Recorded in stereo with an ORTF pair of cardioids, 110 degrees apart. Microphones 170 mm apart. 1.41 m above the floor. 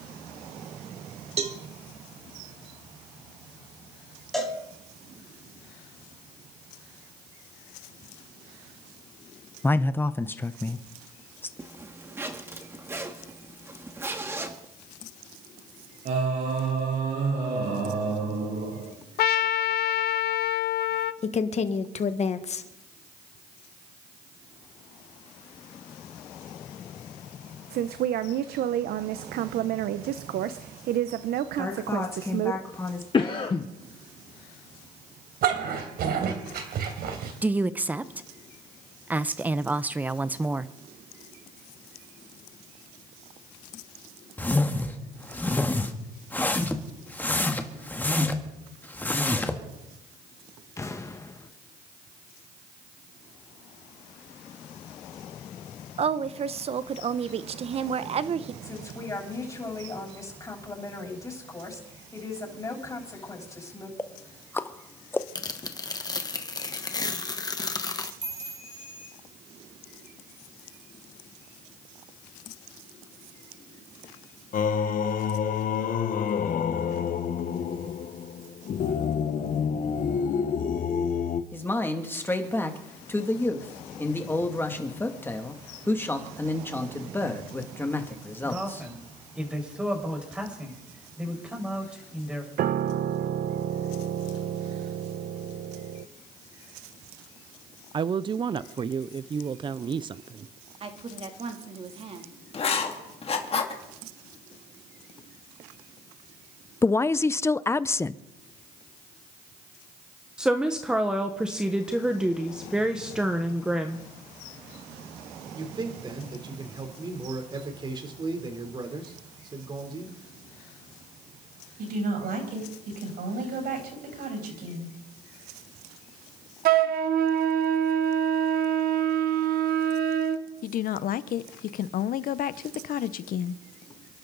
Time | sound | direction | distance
1.4 | a cowbell | 40° right | 1.9 m
4.3 | a cowbell | straight ahead | 3.5 m
9.6 | a man speaking | 10° left | 0.8 m
11.6 | a zipper | 15° right | 2 m
16.1 | singing | 60° right | 6 m
19.2 | a trumpet | 70° left | 0.9 m
21.2 | a woman speaking | 40° left | 1.5 m
27.7 | a woman speaking | 65° right | 0.9 m
31.6 | a woman speaking | 15° left | 2 m
33.1 | a cough | 30° left | 1.2 m
35.4 | a dog barking | 65° right | 3 m
37.4 | a woman speaking | 10° right | 0.8 m
44.4 | a whoosh | 10° left | 1.7 m
50.8 | an explosion | 15° left | 1.7 m
56.0 | a woman speaking | 35° right | 0.9 m
58.6 | a woman speaking | 20° left | 8.5 m
64.0 | ticking | 15° left | 0.8 m
65.3 | tearing paper | 25° left | 1.5 m
68.2 | a chime | 45° right | 7.5 m
74.5 | singing | 50° left | 1.2 m
81.5 | a man speaking | 15° left | 2.5 m
88.4 | a man speaking | 5° right | 5.5 m
92.6 | a piano | 65° right | 0.8 m
97.9 | a woman speaking | 30° right | 0.5 m
100.8 | a woman speaking | 35° right | 3 m
102.5 | writing | 35° left | 2.5 m
106.8 | a woman speaking | 15° left | 0.6 m
110.4 | a woman speaking | 5° right | 1.3 m
115.5 | a man speaking | 25° right | 3.5 m
121.8 | a woman speaking | 60° right | 9 m
126.7 | a flute | 60° right | 1.2 m
130.6 | a woman speaking | 55° left | 0.8 m